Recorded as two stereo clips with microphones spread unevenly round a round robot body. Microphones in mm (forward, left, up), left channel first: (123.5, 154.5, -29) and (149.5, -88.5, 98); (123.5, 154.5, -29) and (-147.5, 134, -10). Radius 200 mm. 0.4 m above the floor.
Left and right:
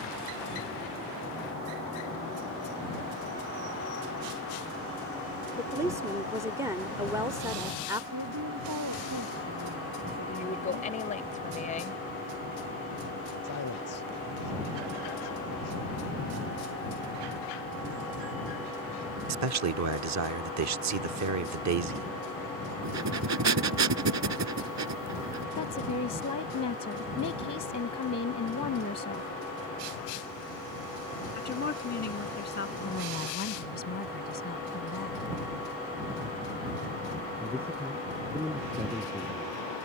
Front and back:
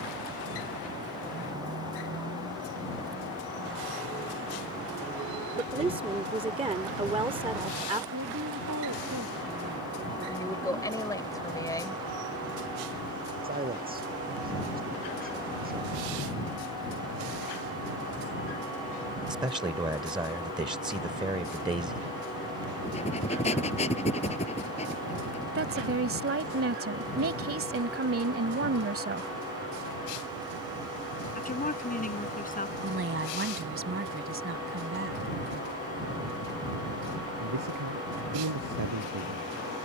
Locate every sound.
5.6 s a woman speaking: 140° left
8.1 s a woman speaking: 120° right
10.3 s a woman speaking: 80° left
13.4 s a man speaking: 130° left
19.3 s a man speaking: 100° right
22.8 s breathing: 70° right
25.6 s a woman speaking: 150° left
31.4 s a woman speaking: 65° left
32.8 s a woman speaking: 140° left
37.4 s a man speaking: 170° right